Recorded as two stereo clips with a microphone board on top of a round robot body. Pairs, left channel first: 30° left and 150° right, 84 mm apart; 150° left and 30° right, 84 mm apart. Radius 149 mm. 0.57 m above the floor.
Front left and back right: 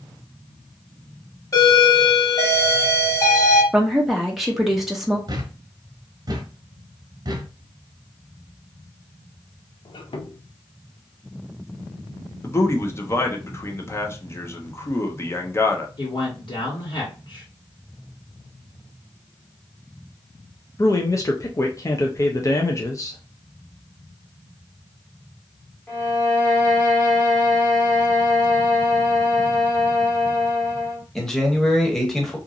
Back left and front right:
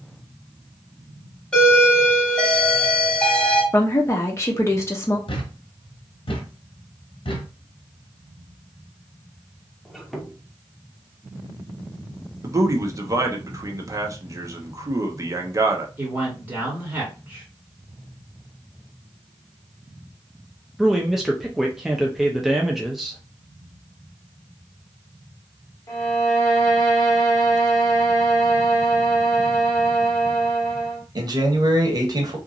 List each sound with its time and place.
1.5 s a doorbell: 70° left, 2.0 m
3.7 s a woman speaking: 125° left, 0.7 m
5.3 s a thud: 170° left, 0.7 m
9.8 s a squeak: 60° left, 0.5 m
12.4 s a man speaking: 10° right, 0.8 m
16.0 s a man speaking: 40° left, 2 m
20.8 s a man speaking: 55° left, 0.7 m
25.9 s a violin: 95° left, 1.1 m
31.1 s a man speaking: 55° right, 1.1 m